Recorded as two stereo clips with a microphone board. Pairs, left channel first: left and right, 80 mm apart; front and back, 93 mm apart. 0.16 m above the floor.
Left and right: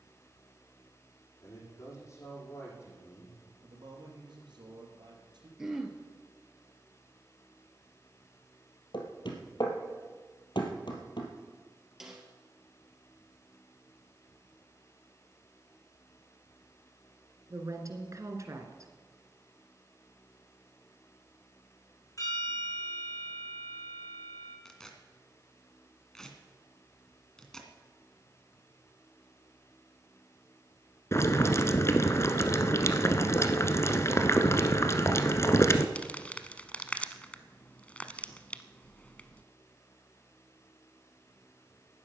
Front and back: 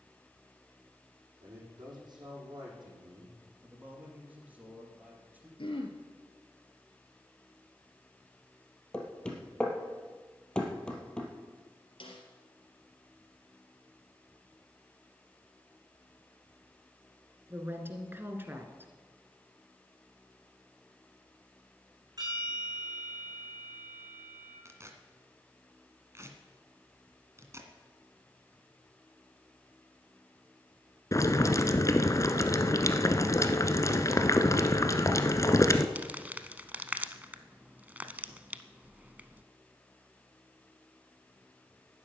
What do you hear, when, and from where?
1.4 s a man speaking: 140° left, 8.5 m
3.6 s a man speaking: 110° right, 4.5 m
5.6 s throat clearing: 5° right, 1.9 m
8.9 s knocking: 80° left, 2.5 m
12.0 s a snare drum: 5° right, 3.5 m
17.5 s a woman speaking: 120° right, 1.9 m
22.2 s a bell: 135° left, 8 m
24.6 s tearing paper: 165° left, 1.9 m
31.1 s boiling: 45° left, 0.9 m
36.0 s crumpling: 135° left, 0.8 m